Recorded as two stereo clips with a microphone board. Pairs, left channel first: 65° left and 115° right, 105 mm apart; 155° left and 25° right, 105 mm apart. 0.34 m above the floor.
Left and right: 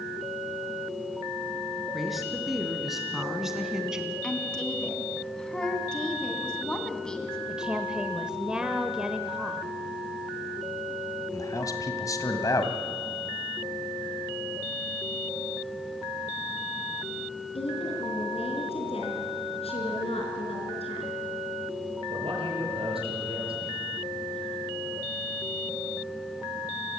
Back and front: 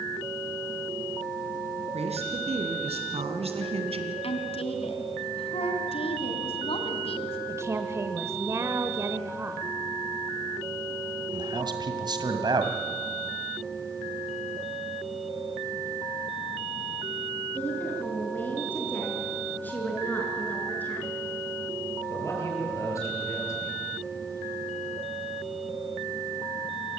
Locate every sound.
1.9 s a woman speaking: 25° right, 4 m; by 4.1 s 30° right, 2.5 m
4.2 s a woman speaking: 150° left, 3 m
7.5 s a woman speaking: 40° right, 1.3 m
11.3 s a man speaking: 15° left, 2 m
17.6 s a woman speaking: 85° left, 5 m
22.1 s a man speaking: 140° right, 6.5 m